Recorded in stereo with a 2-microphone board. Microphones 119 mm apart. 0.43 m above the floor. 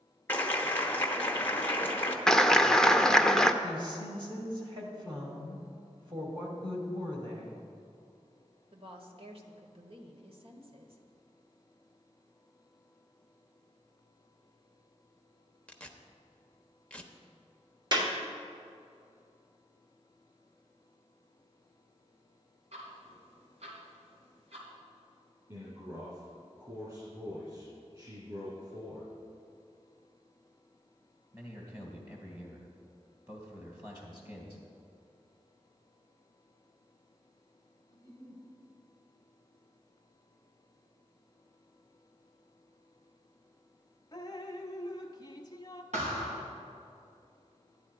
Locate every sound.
0.3 s a clap: 15° left (ahead or behind), 1.1 m
2.3 s a clap: 5° left (ahead or behind), 0.5 m
3.6 s a woman speaking: 40° right (ahead or behind), 2.5 m
8.7 s a woman speaking: 55° right (ahead or behind), 1.3 m
15.7 s tearing paper: 10° left (ahead or behind), 0.8 m
17.9 s a clap: 40° right (ahead or behind), 1.4 m
22.7 s ticking: 65° right (ahead or behind), 2.5 m
25.5 s a man speaking: 30° right (ahead or behind), 5 m
31.3 s a man speaking: 30° right (ahead or behind), 2.5 m
37.9 s a giggle: 40° right (ahead or behind), 2.5 m
44.1 s dripping: 35° left (ahead or behind), 0.8 m
45.9 s a thud: 85° right, 4 m